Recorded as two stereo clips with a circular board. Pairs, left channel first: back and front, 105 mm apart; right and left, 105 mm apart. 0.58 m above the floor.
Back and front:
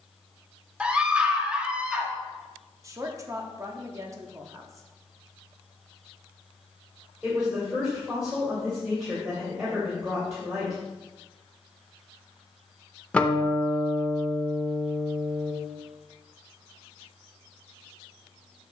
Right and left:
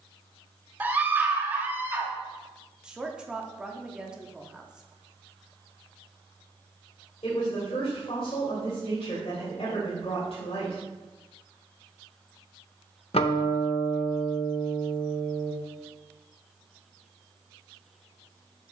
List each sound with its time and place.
0.8 s a scream: 60° left, 0.8 m
2.8 s a woman speaking: 15° left, 0.9 m
7.2 s a woman speaking: 65° right, 3 m
13.1 s a guitar: 105° right, 0.8 m